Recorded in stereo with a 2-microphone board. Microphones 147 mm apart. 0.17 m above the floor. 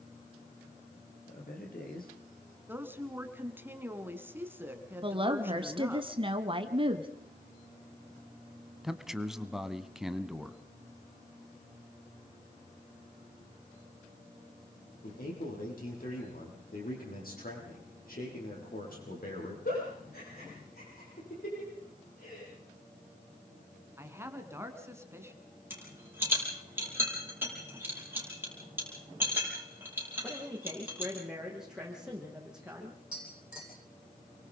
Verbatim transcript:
Those who were continually seasick had Below bursted the snow-white moose. Temperatures the body can endure. In April of eighteen thirty-one, they recommenced trapping, shaping their course for Bear River. I have a dark suspicion. But in any case, Great America is transcendent of its kind.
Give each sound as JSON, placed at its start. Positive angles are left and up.
{"t": 1.3, "sound": "a man speaking", "side_deg": 70, "distance_m": 4.5}
{"t": 2.7, "sound": "a woman speaking", "side_deg": -15, "distance_m": 1.7}
{"t": 5.0, "sound": "a woman speaking", "side_deg": -35, "distance_m": 1.1}
{"t": 8.8, "sound": "a man speaking", "side_deg": -5, "distance_m": 1.0}
{"t": 15.0, "sound": "a man speaking", "side_deg": 70, "distance_m": 7.0}
{"t": 19.6, "sound": "a giggle", "side_deg": 80, "distance_m": 10.0}
{"t": 24.0, "sound": "a man speaking", "side_deg": -15, "distance_m": 2.0}
{"t": 25.7, "sound": "a rattle", "side_deg": -15, "distance_m": 5.5}
{"t": 30.2, "sound": "a man speaking", "side_deg": -5, "distance_m": 7.0}
{"t": 33.1, "sound": "tapping", "side_deg": -5, "distance_m": 9.5}